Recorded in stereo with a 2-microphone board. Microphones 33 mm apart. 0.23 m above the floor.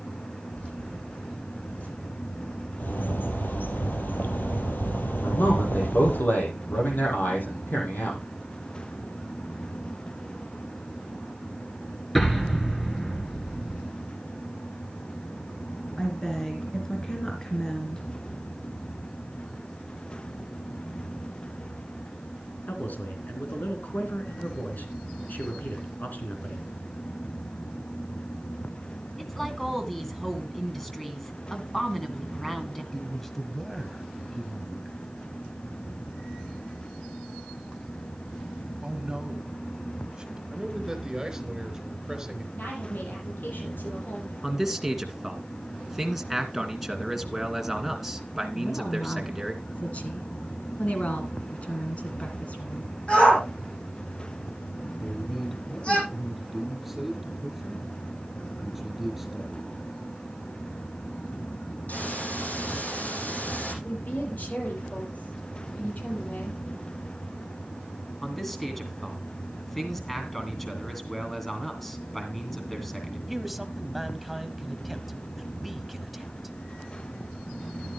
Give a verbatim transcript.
For a moment they both lay, rubbing their eyes and peering out. I beg, if I cannot command. Helplessly, and with a little quiver in her voice, she repeated obstinately. It's like all these home industries, abominably grounded. What's the matter? He murmured. Oh no. I noted that the ICE lawyers were pressing it. I have made application to a home. On this stage of thought, things act on each other as well as on us by means of their secondary. Said she, when they were all returned to the breakfast room. They remained quiet for him to do, safe to push her, and she did stay. We'd be in charity folks, and you turned away. On this stage of thought, things act on each other as well as on us by means of their secondary. Here is something mankind can attempt that we can attempt.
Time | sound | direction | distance
0.5 | keys jangling | 35° left (ahead or behind) | 8.5 m
2.8 | a bird | 80° left | 2 m
5.2 | a man speaking | 75° left (ahead or behind) | 8 m
12.2 | an explosion | 10° left (ahead or behind) | 2 m
16.0 | a woman speaking | 20° left (ahead or behind) | 3 m
22.7 | a man speaking | 65° left (ahead or behind) | 3 m
29.2 | a woman speaking | 5° left (ahead or behind) | 2.5 m
32.9 | a man speaking | 10° left (ahead or behind) | 1.2 m
38.8 | a man speaking | 25° right (ahead or behind) | 1.6 m
40.5 | a man speaking | 15° right (ahead or behind) | 3.5 m
42.5 | a woman speaking | 75° left (ahead or behind) | 8 m
44.4 | a man speaking | 5° right (ahead or behind) | 2 m
48.5 | a woman speaking | 45° left (ahead or behind) | 2 m
53.1 | a shout | 35° left (ahead or behind) | 9 m
55.0 | a man speaking | 5° right (ahead or behind) | 8 m
61.9 | a hiss | 60° left (ahead or behind) | 7 m
63.8 | a woman speaking | 50° left (ahead or behind) | 6.5 m
68.2 | a man speaking | 5° left (ahead or behind) | 2.5 m
73.3 | a man speaking | 5° right (ahead or behind) | 1.0 m